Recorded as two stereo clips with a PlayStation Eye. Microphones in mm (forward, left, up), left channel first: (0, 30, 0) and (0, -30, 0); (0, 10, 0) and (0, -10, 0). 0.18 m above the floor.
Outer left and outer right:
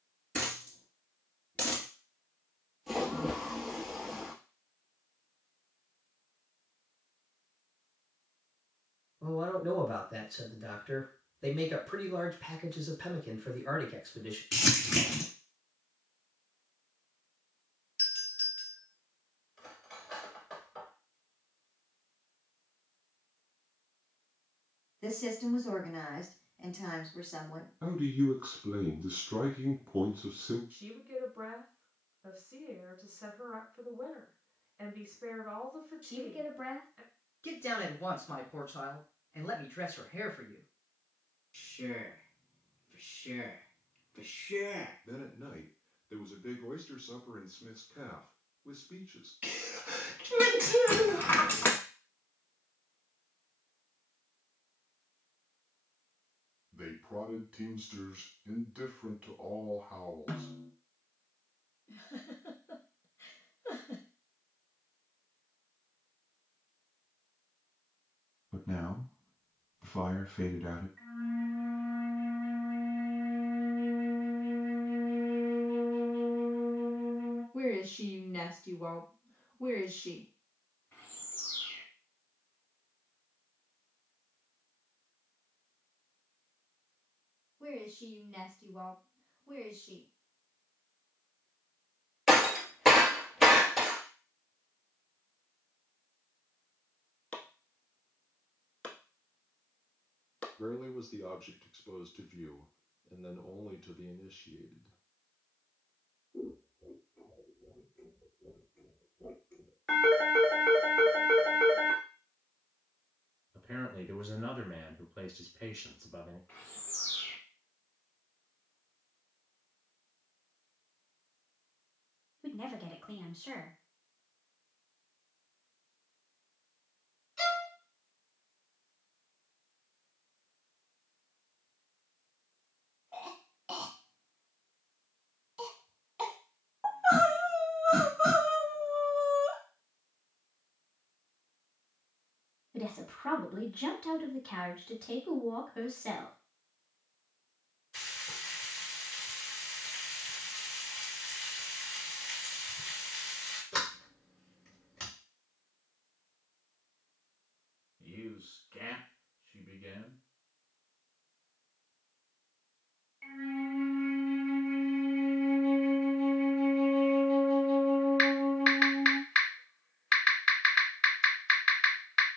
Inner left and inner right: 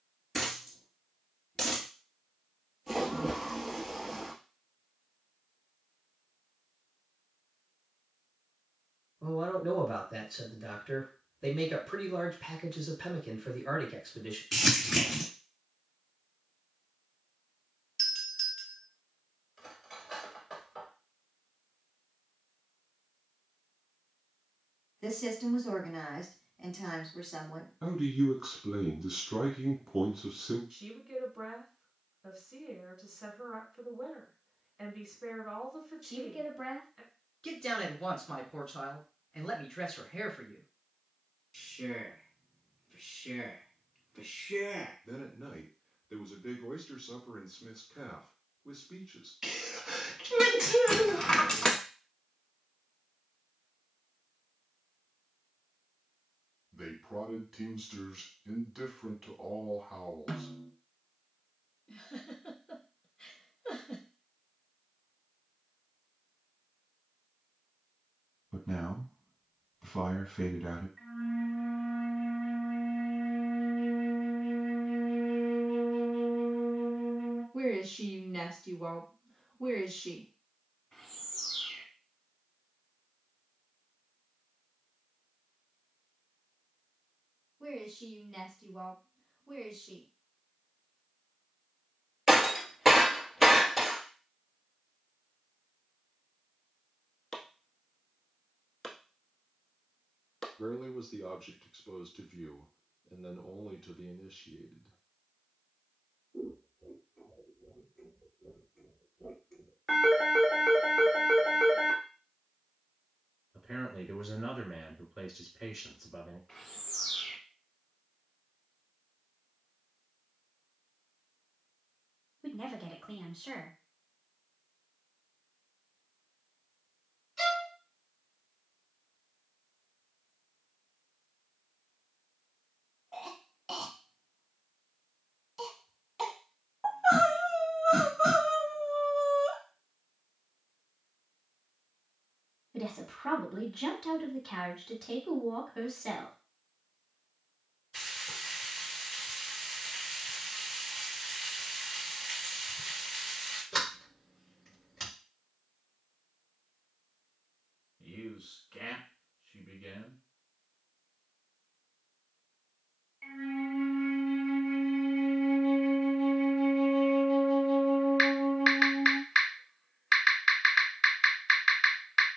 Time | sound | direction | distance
0.3 | a dropped coin | 20° left (ahead or behind) | 1.5 m
2.9 | a splash | 5° right (ahead or behind) | 1.0 m
9.2 | a man speaking | 5° right (ahead or behind) | 2.0 m
14.5 | crumpling | centre (ahead or behind) | 2 m
18.0 | a doorbell | 20° left (ahead or behind) | 1.9 m
19.6 | cutlery clinking | 5° left (ahead or behind) | 1.7 m
25.0 | a woman speaking | 15° left (ahead or behind) | 1.0 m
27.8 | a man speaking | 20° right (ahead or behind) | 1.2 m
30.7 | a woman speaking | 25° right (ahead or behind) | 1.0 m
36.0 | a woman speaking | 15° right (ahead or behind) | 1.2 m
37.4 | a man speaking | 45° left (ahead or behind) | 1.5 m
41.5 | a man speaking | 15° left (ahead or behind) | 1.3 m
45.0 | a man speaking | 15° left (ahead or behind) | 1.3 m
49.4 | a sneeze | 25° right (ahead or behind) | 1.3 m
50.9 | a dropped coin | 35° left (ahead or behind) | 0.7 m
56.7 | a man speaking | 20° right (ahead or behind) | 1.2 m
60.3 | a snare drum | 30° left (ahead or behind) | 1.5 m
61.9 | a giggle | 50° left (ahead or behind) | 0.6 m
68.5 | a man speaking | centre (ahead or behind) | 1.5 m
71.0 | a flute | 25° left (ahead or behind) | 1.9 m
77.5 | a woman speaking | 25° left (ahead or behind) | 1.2 m
80.9 | a bird | 30° left (ahead or behind) | 1.4 m
87.6 | a woman speaking | 10° right (ahead or behind) | 1.6 m
92.3 | breaking glass | centre (ahead or behind) | 1.5 m
97.3 | chopping | 20° left (ahead or behind) | 0.7 m
100.6 | a man speaking | 5° left (ahead or behind) | 1.3 m
106.3 | scissors | 20° left (ahead or behind) | 1.1 m
109.9 | a phone ringing | 5° left (ahead or behind) | 1.4 m
113.5 | a man speaking | 5° left (ahead or behind) | 1.8 m
116.5 | a bird | 25° left (ahead or behind) | 1.3 m
122.4 | a woman speaking | centre (ahead or behind) | 1.2 m
127.4 | a violin | 5° left (ahead or behind) | 1.6 m
133.1 | a cough | 20° right (ahead or behind) | 1.1 m
136.8 | crying | 5° left (ahead or behind) | 1.0 m
142.7 | a woman speaking | 20° left (ahead or behind) | 1.0 m
147.9 | frying | centre (ahead or behind) | 1.8 m
153.7 | a sliding door | 10° left (ahead or behind) | 1.5 m
158.0 | a man speaking | 45° right (ahead or behind) | 1.6 m
163.2 | a flute | centre (ahead or behind) | 0.6 m
168.2 | typing on a keyboard | 10° left (ahead or behind) | 2 m